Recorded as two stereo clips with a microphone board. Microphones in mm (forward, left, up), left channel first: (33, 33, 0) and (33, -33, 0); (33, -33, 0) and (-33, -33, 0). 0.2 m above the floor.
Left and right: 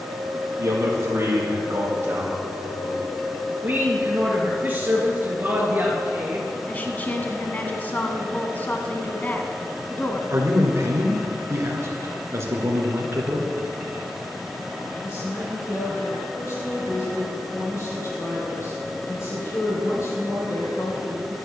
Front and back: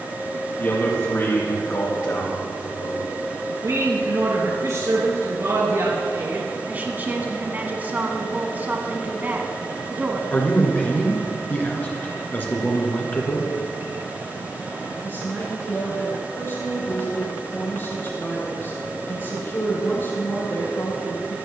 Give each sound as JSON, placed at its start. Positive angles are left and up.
{"t": 0.6, "sound": "a man speaking", "azimuth_deg": -55, "distance_m": 5.0}
{"t": 3.6, "sound": "a man speaking", "azimuth_deg": -145, "distance_m": 2.5}
{"t": 6.7, "sound": "a woman speaking", "azimuth_deg": 135, "distance_m": 1.3}
{"t": 10.3, "sound": "a man speaking", "azimuth_deg": -55, "distance_m": 3.0}
{"t": 15.0, "sound": "a woman speaking", "azimuth_deg": 50, "distance_m": 5.5}